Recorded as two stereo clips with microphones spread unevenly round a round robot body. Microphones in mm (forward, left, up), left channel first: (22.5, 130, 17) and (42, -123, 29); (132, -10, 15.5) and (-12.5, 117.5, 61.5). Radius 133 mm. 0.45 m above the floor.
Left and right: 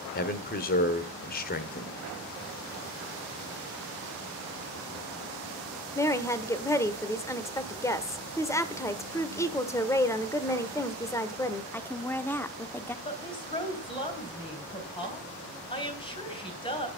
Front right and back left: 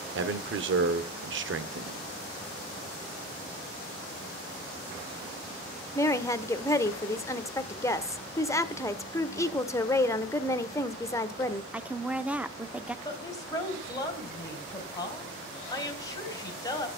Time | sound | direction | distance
0.1 | a man speaking | 135° left | 1.3 m
6.0 | a woman speaking | 20° left | 1.3 m
11.7 | a woman speaking | 30° left | 0.7 m
13.1 | a woman speaking | 25° left | 3.5 m